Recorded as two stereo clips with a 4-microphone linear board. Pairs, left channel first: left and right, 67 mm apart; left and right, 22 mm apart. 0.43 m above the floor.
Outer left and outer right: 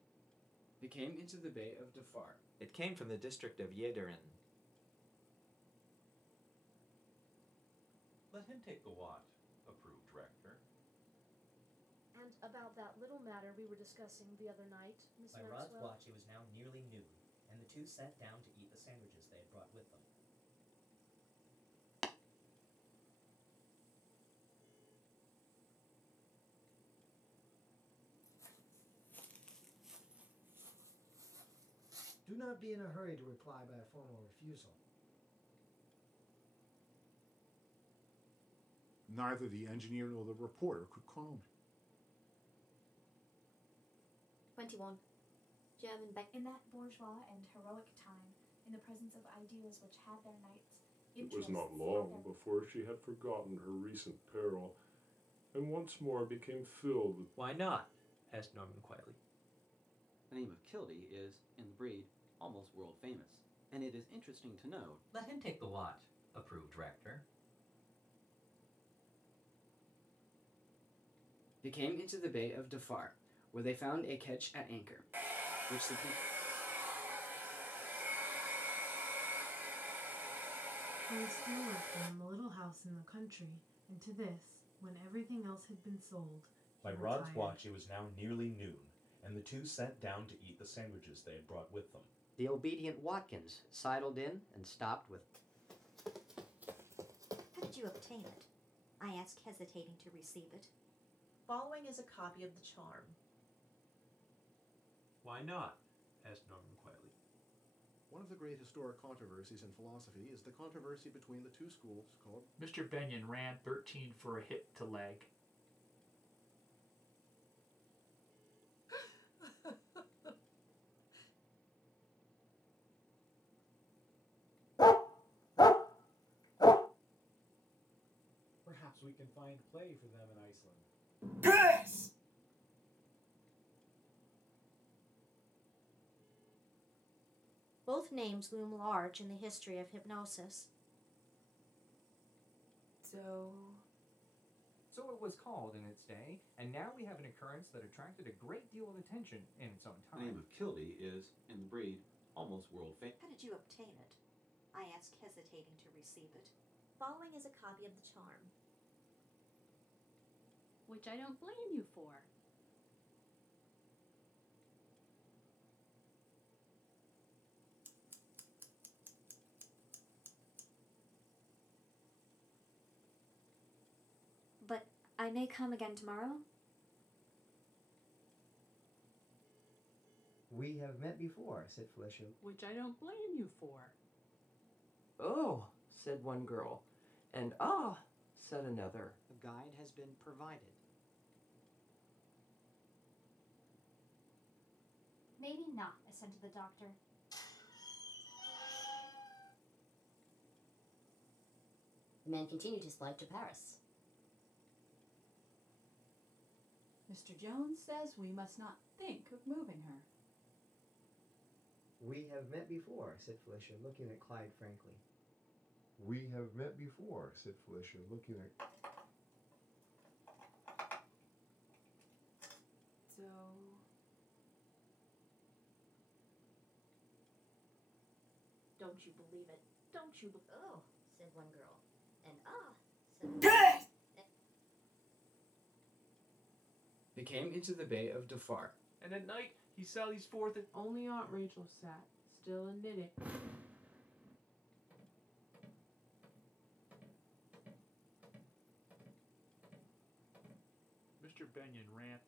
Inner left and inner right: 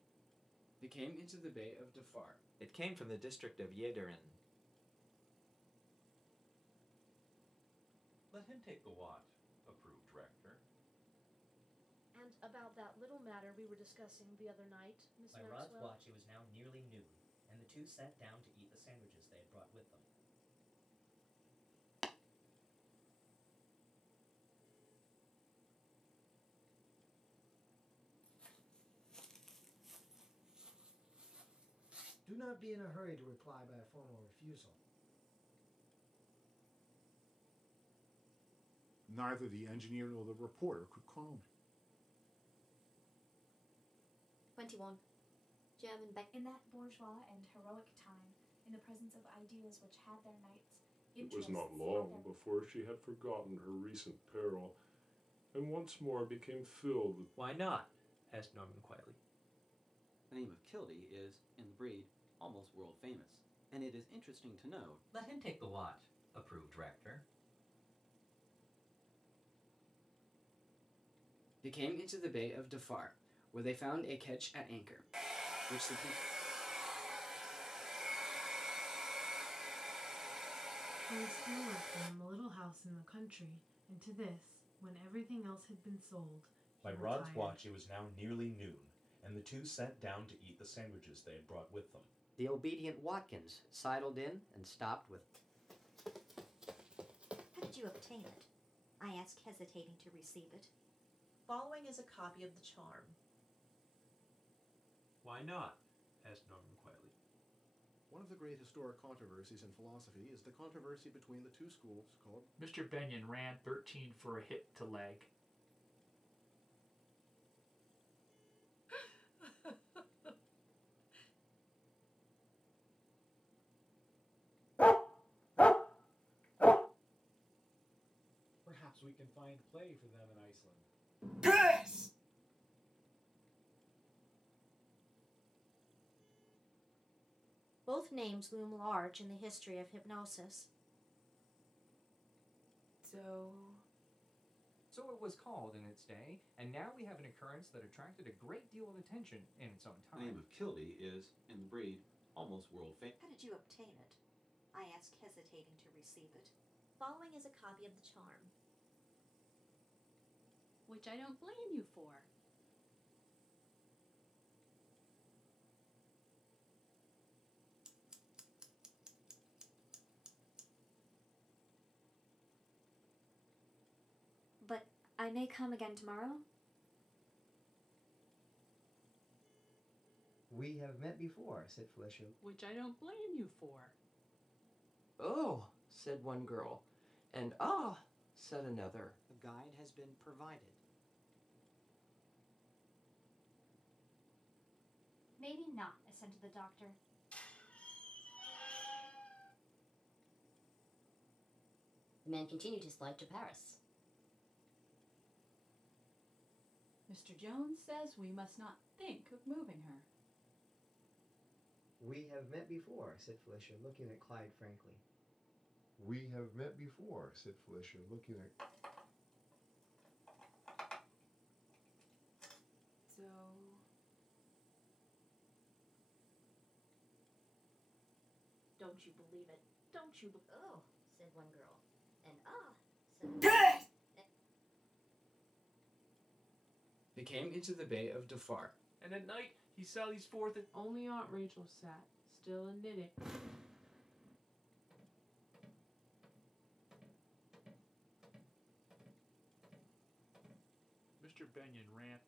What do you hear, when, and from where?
0.8 s a man speaking: 20° right (ahead or behind), 0.9 m; by 2.4 s 30° left (ahead or behind), 1.5 m
2.6 s a man speaking: centre (ahead or behind), 0.9 m
8.3 s a man speaking: centre (ahead or behind), 1.9 m
12.1 s a woman speaking: 50° right (ahead or behind), 1.2 m
15.3 s a man speaking: 50° right (ahead or behind), 2 m
22.0 s tapping: centre (ahead or behind), 0.5 m
28.2 s footsteps: 50° left (ahead or behind), 1.0 m; by 32.2 s 65° right (ahead or behind), 1.4 m
32.3 s a man speaking: 5° left (ahead or behind), 2.5 m
39.1 s a man speaking: 5° right (ahead or behind), 0.8 m
44.6 s a woman speaking: 20° left (ahead or behind), 1.0 m
46.3 s a woman speaking: 20° left (ahead or behind), 2 m
51.2 s a man speaking: 25° right (ahead or behind), 1.1 m
57.4 s a man speaking: centre (ahead or behind), 1.0 m
60.3 s a man speaking: 15° right (ahead or behind), 0.8 m
65.1 s a man speaking: centre (ahead or behind), 2 m
71.6 s a man speaking: 20° left (ahead or behind), 1.0 m
75.1 s a hair dryer: 25° right (ahead or behind), 0.9 m
81.1 s a woman speaking: 55° right (ahead or behind), 2.5 m
86.8 s a man speaking: 15° left (ahead or behind), 2.0 m
92.4 s a man speaking: 10° left (ahead or behind), 0.8 m
95.3 s running footsteps: 15° left (ahead or behind), 1.4 m; by 98.5 s 55° right (ahead or behind), 1.4 m
97.5 s a woman speaking: centre (ahead or behind), 0.9 m
101.5 s a woman speaking: 20° left (ahead or behind), 1.9 m
105.2 s a man speaking: 15° right (ahead or behind), 1.7 m
108.1 s a man speaking: 5° left (ahead or behind), 0.8 m
112.6 s a man speaking: centre (ahead or behind), 1.6 m
118.9 s a giggle: 65° left (ahead or behind), 0.6 m
124.8 s a dog barking: 80° left, 0.6 m
128.7 s a man speaking: 35° left (ahead or behind), 1.3 m
131.2 s a shout: 35° right (ahead or behind), 1.2 m
137.9 s a woman speaking: 5° right (ahead or behind), 0.9 m
143.0 s a woman speaking: 40° right (ahead or behind), 1.6 m
144.9 s a man speaking: 30° left (ahead or behind), 1.0 m
150.2 s a man speaking: 25° right (ahead or behind), 1.6 m
153.2 s a woman speaking: 5° right (ahead or behind), 1.0 m
157.0 s a woman speaking: 35° right (ahead or behind), 1.0 m
160.9 s a woman speaking: 20° left (ahead or behind), 0.7 m
167.8 s scissors: 30° right (ahead or behind), 0.6 m
174.6 s a woman speaking: centre (ahead or behind), 1.0 m
180.5 s a man speaking: 25° left (ahead or behind), 1.0 m
182.4 s a woman speaking: 35° left (ahead or behind), 0.8 m
185.2 s a woman speaking: 25° left (ahead or behind), 0.8 m
189.3 s a man speaking: 15° left (ahead or behind), 0.8 m
195.4 s a woman speaking: 55° left (ahead or behind), 1.9 m
197.3 s a squeak: 70° left (ahead or behind), 0.6 m
202.2 s a woman speaking: 40° left (ahead or behind), 1.4 m
207.1 s a woman speaking: 50° right (ahead or behind), 1.5 m
212.0 s a man speaking: 25° right (ahead or behind), 1.3 m
216.0 s a man speaking: 35° left (ahead or behind), 1.2 m
218.6 s a running tap: 25° left (ahead or behind), 1.7 m
223.1 s a woman speaking: 25° right (ahead or behind), 1.3 m
228.8 s a woman speaking: 25° right (ahead or behind), 1.4 m
230.5 s a woman speaking: 10° right (ahead or behind), 2.0 m
233.2 s a shout: centre (ahead or behind), 1.4 m
237.2 s a man speaking: 25° right (ahead or behind), 1.0 m
239.0 s a man speaking: 15° left (ahead or behind), 1.5 m
240.7 s a woman speaking: 30° left (ahead or behind), 1.4 m
243.2 s an explosion: 20° right (ahead or behind), 0.5 m
244.9 s a rattle: 20° right (ahead or behind), 1.5 m
251.2 s a man speaking: 20° left (ahead or behind), 0.9 m